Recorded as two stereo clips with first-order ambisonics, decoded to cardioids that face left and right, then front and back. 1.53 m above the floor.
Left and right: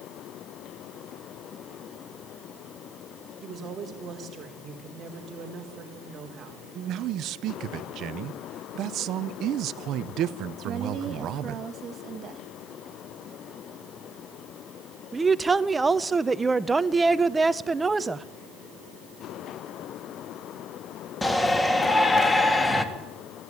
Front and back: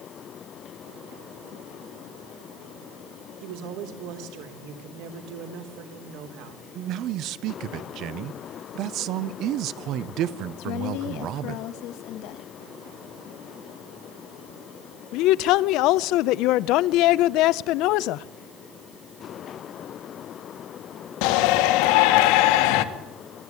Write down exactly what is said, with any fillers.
He was always blustering. You could never do enough for him, no how. Now you speak of it, Jenny, that song is quite different from Welcome Robin. And death. Will you tell me also that you are Don Diego de Espinosa?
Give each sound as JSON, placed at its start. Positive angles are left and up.
{"t": 3.4, "sound": "a woman speaking", "azimuth_deg": -155, "distance_m": 3.5}
{"t": 6.8, "sound": "a man speaking", "azimuth_deg": -135, "distance_m": 0.8}
{"t": 10.6, "sound": "a woman speaking", "azimuth_deg": -30, "distance_m": 2.0}
{"t": 15.1, "sound": "a woman speaking", "azimuth_deg": -15, "distance_m": 0.7}
{"t": 21.2, "sound": "a shout", "azimuth_deg": 10, "distance_m": 2.0}